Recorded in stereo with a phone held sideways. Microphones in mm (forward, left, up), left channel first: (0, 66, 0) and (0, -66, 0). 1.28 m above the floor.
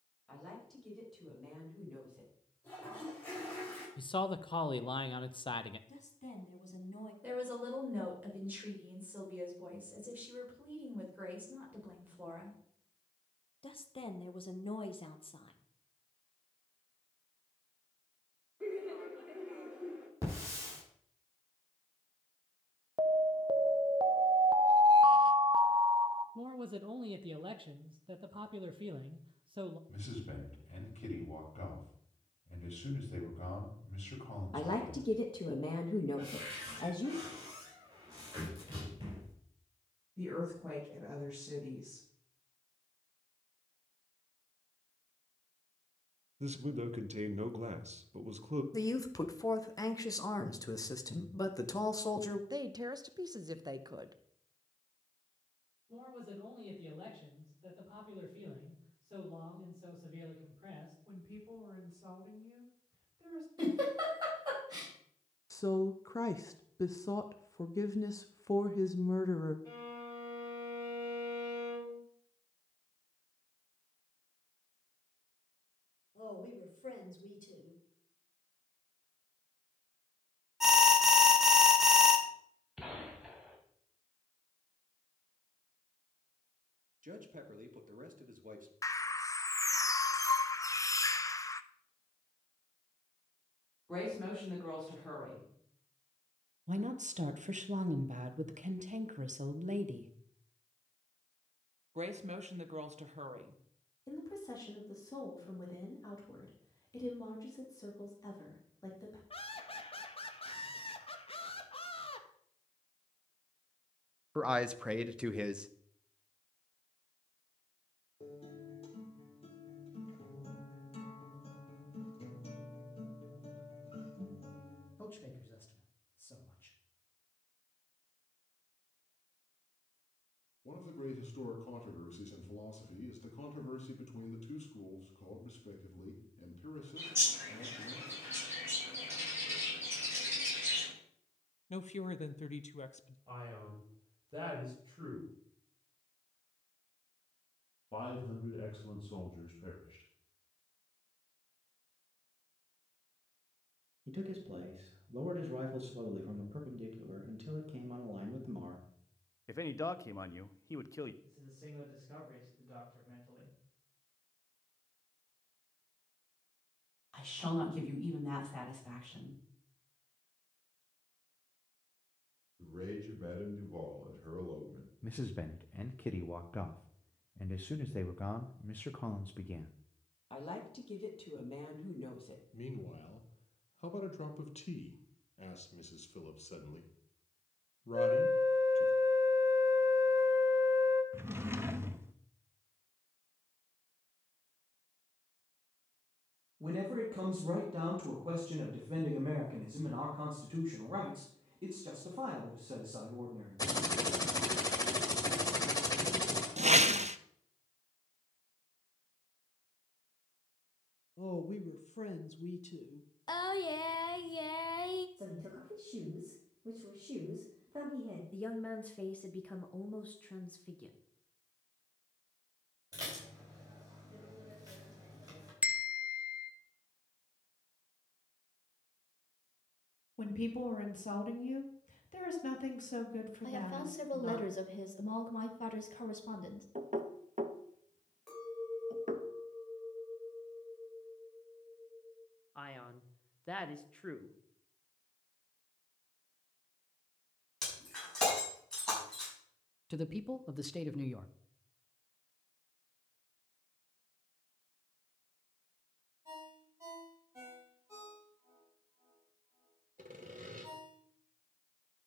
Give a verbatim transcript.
I like to give it to a man who knows it. You saw the collie lying on its side again. Just then there was a noise. There was a little note of entreaty in Sylvia's voice, as if she were pleading with Grace not to blame Flora. Just then there was a noise outside. Nor was it only at the elections that the popular feeling so... Missus Bennet and Kitty walked off, and as soon as they were gone, Mister Collins... I like to give it to a man who knows it, as you... The earthquake in other cities. This window contained no glass, but was closed. The youth put forth anxious arms to assist him, but the tall soldier... They'd tear us to pieces if they could. Nor was it only at the elections that the popular feeling, so long and so severely compressed, when people were insulting you, there was... So Christ besought forgiveness for his murderer. Oh, we were friends, we two. Judge Pepperly put the rest of his wife's... Grace motioned the girls to hurry. Why not start for Schlangenbad with the cantankerous old lady? Grace motioned the girls to hurry. In the procession of the soul from within outward, it enlarges its circles ever, like the... Her eyes prayed to his... Coachmaker's estimate. So much. One of the great historic controversies in philosophy is the controversy between the two schools called respectively empiricist and... No fewer than thirty-two expeditions. Ion, that is true. Five hundred excellent soldiers perished. He took his place, lowered his rifle slowly from the perpendicular until it came on a line with the Mar. If any dog came on you, he would kill you. This is a singular discovery, said the doctor mentally. I shall not give you even that satisfaction. The rage of Madame Duval at her elopement. Missus Bennet and Kitty walked off, and as soon as they were gone, Mister Collins began. I like to give it to a man who knows it. Meanwhile, how about a drop of tea? Asked Missus Phillips suddenly. Roddy, to the... Whenever it comes right down to a question of defending Americanism and our constitutional rights, it's justifiable to set aside ordinary. Oh, we were friends, we two. Oh, yeah, yay! So he took off his shoes, which were shoes, found he had. The young man's face had become almost transfigured. When people were insulting you, there is nothing so good for I that. I have found several no. letters of his among my father's correspondence. Ion, that is true. To the people of the state of New York.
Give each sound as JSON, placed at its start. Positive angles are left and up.
{"t": 0.3, "sound": "a woman speaking", "side_deg": 5, "distance_m": 5.0}
{"t": 2.6, "sound": "a toilet flushing", "side_deg": 10, "distance_m": 5.5}
{"t": 4.0, "sound": "a man speaking", "side_deg": 40, "distance_m": 0.7}
{"t": 5.9, "sound": "a woman speaking", "side_deg": 70, "distance_m": 2.5}
{"t": 7.2, "sound": "a woman speaking", "side_deg": -10, "distance_m": 4.0}
{"t": 13.6, "sound": "a woman speaking", "side_deg": 45, "distance_m": 1.2}
{"t": 18.6, "sound": "laughter", "side_deg": -10, "distance_m": 2.5}
{"t": 20.2, "sound": "a hiss", "side_deg": -20, "distance_m": 7.5}
{"t": 23.0, "sound": "an alarm", "side_deg": -35, "distance_m": 0.7}
{"t": 26.4, "sound": "a man speaking", "side_deg": -40, "distance_m": 0.6}
{"t": 29.9, "sound": "a man speaking", "side_deg": 60, "distance_m": 3.5}
{"t": 34.5, "sound": "a woman speaking", "side_deg": 40, "distance_m": 1.3}
{"t": 36.2, "sound": "a cupboard door", "side_deg": -30, "distance_m": 5.5}
{"t": 40.2, "sound": "a woman speaking", "side_deg": -5, "distance_m": 6.0}
{"t": 46.4, "sound": "a man speaking", "side_deg": -55, "distance_m": 0.9}
{"t": 48.7, "sound": "a man speaking", "side_deg": 25, "distance_m": 1.0}
{"t": 52.5, "sound": "a woman speaking", "side_deg": -30, "distance_m": 0.7}
{"t": 55.9, "sound": "a man speaking", "side_deg": -30, "distance_m": 5.0}
{"t": 61.0, "sound": "a woman speaking", "side_deg": -30, "distance_m": 6.0}
{"t": 63.6, "sound": "a giggle", "side_deg": -30, "distance_m": 3.5}
{"t": 65.5, "sound": "a woman speaking", "side_deg": 25, "distance_m": 0.6}
{"t": 69.7, "sound": "a violin", "side_deg": 25, "distance_m": 4.0}
{"t": 76.2, "sound": "a woman speaking", "side_deg": 80, "distance_m": 3.5}
{"t": 80.6, "sound": "an alarm", "side_deg": -5, "distance_m": 1.5}
{"t": 82.8, "sound": "a gunshot", "side_deg": 0, "distance_m": 2.5}
{"t": 87.0, "sound": "a man speaking", "side_deg": -90, "distance_m": 1.5}
{"t": 88.8, "sound": "a bird", "side_deg": 25, "distance_m": 0.5}
{"t": 93.9, "sound": "a woman speaking", "side_deg": 5, "distance_m": 3.0}
{"t": 96.7, "sound": "a woman speaking", "side_deg": -65, "distance_m": 0.9}
{"t": 102.0, "sound": "a woman speaking", "side_deg": -60, "distance_m": 1.0}
{"t": 104.1, "sound": "a woman speaking", "side_deg": 25, "distance_m": 3.0}
{"t": 109.3, "sound": "laughter", "side_deg": 45, "distance_m": 1.3}
{"t": 114.3, "sound": "a man speaking", "side_deg": -5, "distance_m": 0.5}
{"t": 118.2, "sound": "a guitar", "side_deg": 45, "distance_m": 3.0}
{"t": 125.0, "sound": "a man speaking", "side_deg": 15, "distance_m": 3.0}
{"t": 130.7, "sound": "a man speaking", "side_deg": 60, "distance_m": 2.5}
{"t": 137.0, "sound": "a bird", "side_deg": -20, "distance_m": 5.0}
{"t": 141.7, "sound": "a woman speaking", "side_deg": 60, "distance_m": 0.6}
{"t": 143.3, "sound": "a man speaking", "side_deg": -35, "distance_m": 7.0}
{"t": 147.9, "sound": "a man speaking", "side_deg": 45, "distance_m": 2.0}
{"t": 154.1, "sound": "a man speaking", "side_deg": -50, "distance_m": 1.5}
{"t": 159.5, "sound": "a man speaking", "side_deg": 25, "distance_m": 0.5}
{"t": 161.2, "sound": "a man speaking", "side_deg": 0, "distance_m": 5.0}
{"t": 167.1, "sound": "a woman speaking", "side_deg": 5, "distance_m": 6.5}
{"t": 172.6, "sound": "a man speaking", "side_deg": -30, "distance_m": 3.5}
{"t": 175.0, "sound": "a man speaking", "side_deg": 10, "distance_m": 0.6}
{"t": 180.3, "sound": "a woman speaking", "side_deg": 45, "distance_m": 2.0}
{"t": 182.5, "sound": "a man speaking", "side_deg": 55, "distance_m": 1.2}
{"t": 187.9, "sound": "a flute", "side_deg": -15, "distance_m": 1.4}
{"t": 191.1, "sound": "a drawer", "side_deg": -20, "distance_m": 0.6}
{"t": 196.6, "sound": "a man speaking", "side_deg": -40, "distance_m": 2.0}
{"t": 203.6, "sound": "typing on a keyboard", "side_deg": 25, "distance_m": 1.7}
{"t": 206.6, "sound": "a whoosh", "side_deg": -60, "distance_m": 0.5}
{"t": 211.2, "sound": "a woman speaking", "side_deg": 60, "distance_m": 0.8}
{"t": 213.3, "sound": "singing", "side_deg": 30, "distance_m": 0.6}
{"t": 215.2, "sound": "a woman speaking", "side_deg": -30, "distance_m": 2.5}
{"t": 218.3, "sound": "a woman speaking", "side_deg": 10, "distance_m": 1.1}
{"t": 222.9, "sound": "dishes clattering", "side_deg": -30, "distance_m": 4.5}
{"t": 225.6, "sound": "a bell", "side_deg": -10, "distance_m": 0.9}
{"t": 230.2, "sound": "a woman speaking", "side_deg": 70, "distance_m": 2.0}
{"t": 233.4, "sound": "a woman speaking", "side_deg": 70, "distance_m": 1.7}
{"t": 236.8, "sound": "knocking", "side_deg": -70, "distance_m": 0.8}
{"t": 238.3, "sound": "a clink", "side_deg": 0, "distance_m": 4.5}
{"t": 242.6, "sound": "a man speaking", "side_deg": 10, "distance_m": 0.9}
{"t": 247.6, "sound": "breaking glass", "side_deg": 5, "distance_m": 5.5}
{"t": 249.9, "sound": "a man speaking", "side_deg": 0, "distance_m": 0.5}
{"t": 256.2, "sound": "a ringtone", "side_deg": -25, "distance_m": 4.5}
{"t": 260.0, "sound": "sawing", "side_deg": -80, "distance_m": 1.7}